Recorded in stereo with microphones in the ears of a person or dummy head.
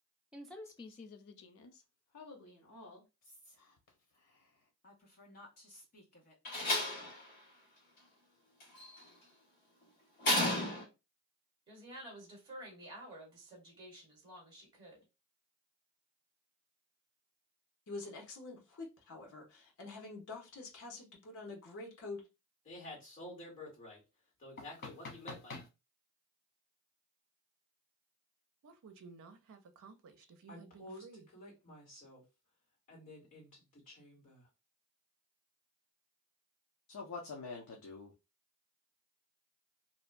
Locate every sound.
0.3 s a woman speaking: 5° right (ahead or behind), 0.6 m; by 3.1 s 80° left, 1.4 m
3.2 s whispering: 70° left (ahead or behind), 0.9 m
4.8 s a woman speaking: 40° left (ahead or behind), 1.1 m
6.5 s a door slam: 45° left (ahead or behind), 1.1 m
11.7 s a woman speaking: 20° right (ahead or behind), 1.2 m
17.9 s a woman speaking: 70° left (ahead or behind), 1.1 m
22.6 s a man speaking: 40° left (ahead or behind), 1.7 m
24.6 s knocking: 55° left (ahead or behind), 0.8 m
28.6 s a woman speaking: 65° right (ahead or behind), 0.6 m
30.5 s a woman speaking: 40° left (ahead or behind), 1.8 m
36.9 s a man speaking: 70° left (ahead or behind), 0.7 m